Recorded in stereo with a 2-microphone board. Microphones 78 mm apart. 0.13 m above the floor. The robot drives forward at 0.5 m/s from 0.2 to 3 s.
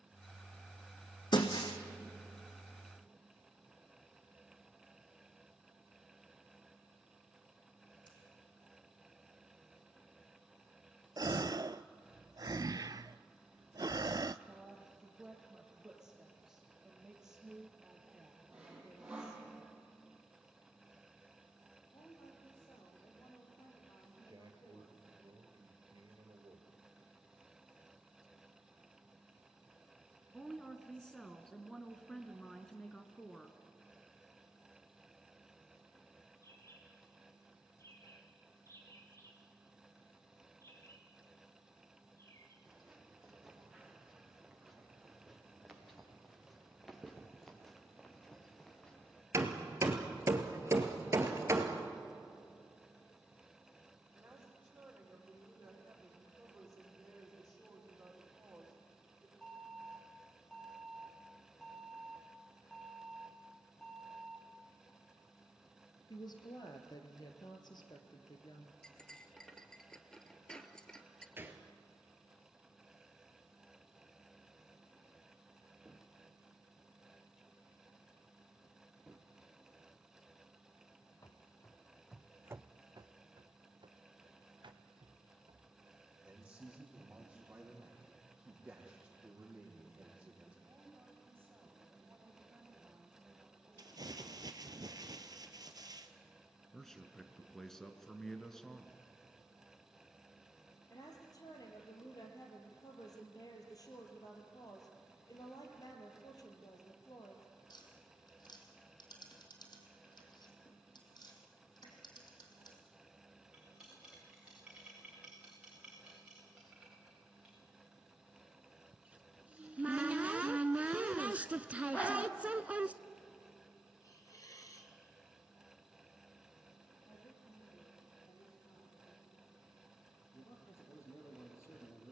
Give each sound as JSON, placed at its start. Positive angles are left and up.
{"t": 1.3, "sound": "breaking glass", "side_deg": 70, "distance_m": 1.9}
{"t": 8.1, "sound": "a finger snap", "side_deg": 5, "distance_m": 5.5}
{"t": 11.2, "sound": "a gasp", "side_deg": -55, "distance_m": 0.5}
{"t": 14.4, "sound": "a woman speaking", "side_deg": -10, "distance_m": 4.0}
{"t": 18.5, "sound": "sawing", "side_deg": -10, "distance_m": 6.0}
{"t": 21.9, "sound": "a woman speaking", "side_deg": 50, "distance_m": 5.0}
{"t": 24.3, "sound": "a man speaking", "side_deg": -60, "distance_m": 3.5}
{"t": 30.3, "sound": "a woman speaking", "side_deg": 5, "distance_m": 1.6}
{"t": 36.4, "sound": "a bird", "side_deg": 40, "distance_m": 4.0}
{"t": 42.6, "sound": "footsteps", "side_deg": -5, "distance_m": 6.0}
{"t": 49.3, "sound": "hammering", "side_deg": -40, "distance_m": 2.0}
{"t": 54.1, "sound": "a woman speaking", "side_deg": -5, "distance_m": 6.0}
{"t": 59.4, "sound": "an alarm", "side_deg": 5, "distance_m": 2.5}
{"t": 66.1, "sound": "a woman speaking", "side_deg": 60, "distance_m": 2.5}
{"t": 68.8, "sound": "cutlery clinking", "side_deg": 10, "distance_m": 1.2}
{"t": 71.4, "sound": "a gunshot", "side_deg": -30, "distance_m": 1.7}
{"t": 75.8, "sound": "a cupboard door", "side_deg": -5, "distance_m": 2.0}
{"t": 81.2, "sound": "running footsteps", "side_deg": 40, "distance_m": 1.1}
{"t": 86.2, "sound": "a man speaking", "side_deg": -15, "distance_m": 5.0}
{"t": 90.7, "sound": "a woman speaking", "side_deg": -25, "distance_m": 8.5}
{"t": 93.8, "sound": "crumpling", "side_deg": -60, "distance_m": 1.3}
{"t": 96.7, "sound": "a man speaking", "side_deg": 5, "distance_m": 1.9}
{"t": 100.9, "sound": "a woman speaking", "side_deg": 50, "distance_m": 3.0}
{"t": 107.7, "sound": "tapping", "side_deg": 65, "distance_m": 3.5}
{"t": 113.5, "sound": "cutlery clinking", "side_deg": -10, "distance_m": 8.5}
{"t": 118.9, "sound": "a cupboard door", "side_deg": -20, "distance_m": 0.5}
{"t": 121.9, "sound": "a dog barking", "side_deg": 15, "distance_m": 6.0}
{"t": 124.0, "sound": "a hiss", "side_deg": 45, "distance_m": 1.5}
{"t": 127.0, "sound": "a woman speaking", "side_deg": 55, "distance_m": 6.5}
{"t": 130.3, "sound": "a man speaking", "side_deg": 35, "distance_m": 5.0}